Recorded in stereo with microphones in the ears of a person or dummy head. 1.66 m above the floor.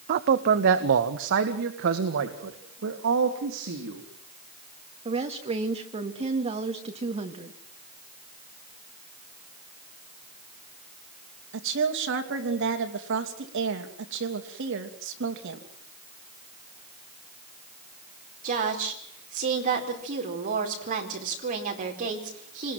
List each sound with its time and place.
0.1 s a man speaking: 55° right (ahead or behind), 0.8 m; by 4.0 s 75° right (ahead or behind), 3 m
5.0 s a woman speaking: 35° right (ahead or behind), 2.5 m
11.5 s a woman speaking: 70° right (ahead or behind), 3 m
18.4 s a woman speaking: 50° right (ahead or behind), 4 m